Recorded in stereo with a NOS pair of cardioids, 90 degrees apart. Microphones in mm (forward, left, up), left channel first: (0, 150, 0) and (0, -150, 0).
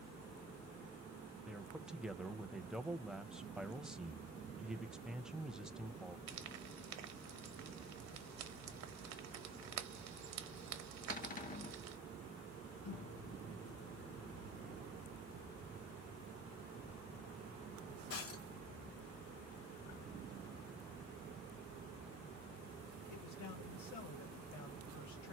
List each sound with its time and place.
1.5 s a man speaking: straight ahead, 0.7 m
6.3 s frying: 60° right, 0.9 m
11.1 s a cupboard door: 25° left, 0.9 m
12.8 s a microwave: 55° left, 1.5 m
18.1 s breaking glass: 70° left, 2.5 m
23.1 s a man speaking: 70° left, 2 m